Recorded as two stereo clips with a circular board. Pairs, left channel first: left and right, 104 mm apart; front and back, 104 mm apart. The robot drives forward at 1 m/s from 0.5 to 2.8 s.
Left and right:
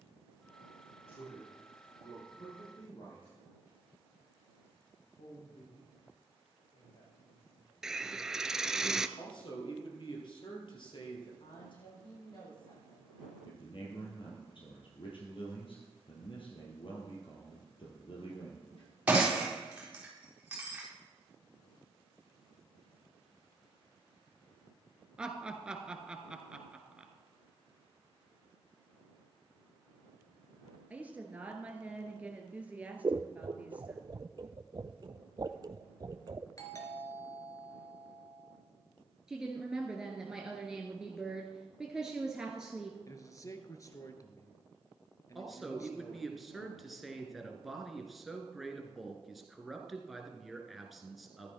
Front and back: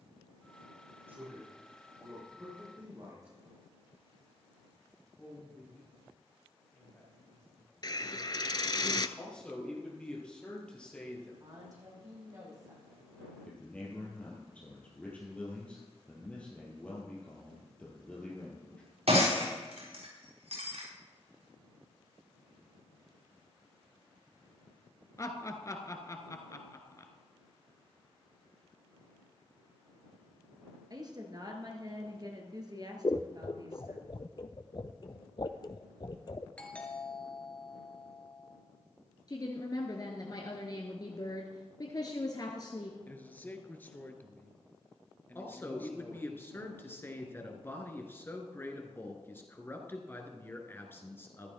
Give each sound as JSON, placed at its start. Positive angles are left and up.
{"t": 1.1, "sound": "a man speaking", "azimuth_deg": 110, "distance_m": 6.0}
{"t": 5.2, "sound": "a man speaking", "azimuth_deg": 80, "distance_m": 7.0}
{"t": 7.8, "sound": "a hiss", "azimuth_deg": -10, "distance_m": 0.5}
{"t": 9.2, "sound": "a man speaking", "azimuth_deg": 80, "distance_m": 3.0}
{"t": 11.4, "sound": "a woman speaking", "azimuth_deg": 125, "distance_m": 5.5}
{"t": 13.4, "sound": "a man speaking", "azimuth_deg": 75, "distance_m": 2.5}
{"t": 19.1, "sound": "breaking glass", "azimuth_deg": -165, "distance_m": 6.5}
{"t": 25.2, "sound": "laughter", "azimuth_deg": -15, "distance_m": 1.2}
{"t": 30.9, "sound": "a woman speaking", "azimuth_deg": -160, "distance_m": 2.0}
{"t": 33.0, "sound": "scissors", "azimuth_deg": -45, "distance_m": 0.7}
{"t": 36.6, "sound": "a doorbell", "azimuth_deg": 70, "distance_m": 2.5}
{"t": 39.3, "sound": "a woman speaking", "azimuth_deg": -10, "distance_m": 1.3}
{"t": 43.1, "sound": "a man speaking", "azimuth_deg": 60, "distance_m": 1.4}
{"t": 45.4, "sound": "a man speaking", "azimuth_deg": -5, "distance_m": 1.6}